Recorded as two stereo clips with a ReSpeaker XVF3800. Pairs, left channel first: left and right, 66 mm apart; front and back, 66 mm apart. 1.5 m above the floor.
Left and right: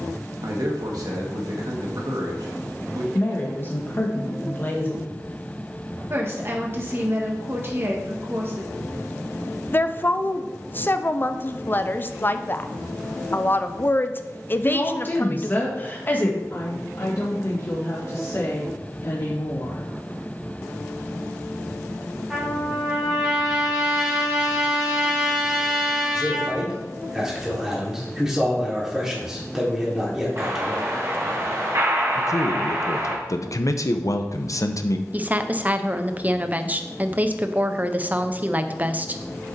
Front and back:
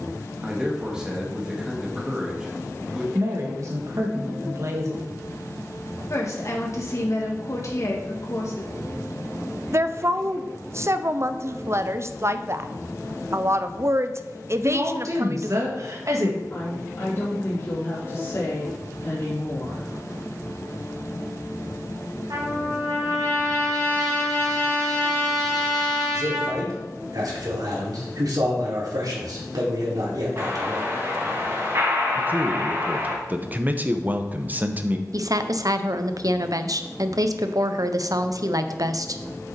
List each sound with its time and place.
0.4 s a man speaking: 100° right, 2.0 m
3.1 s a woman speaking: 145° left, 1.8 m
6.1 s a woman speaking: 40° right, 2 m
9.7 s a woman speaking: 140° left, 0.6 m
14.6 s a woman speaking: 145° left, 1.8 m
16.5 s a woman speaking: 45° left, 3 m
22.3 s a trumpet: 175° right, 4 m
26.1 s a man speaking: 175° right, 3.5 m
30.4 s an explosion: 135° right, 2.5 m
32.1 s a man speaking: 120° left, 0.9 m
35.1 s a woman speaking: 155° right, 0.7 m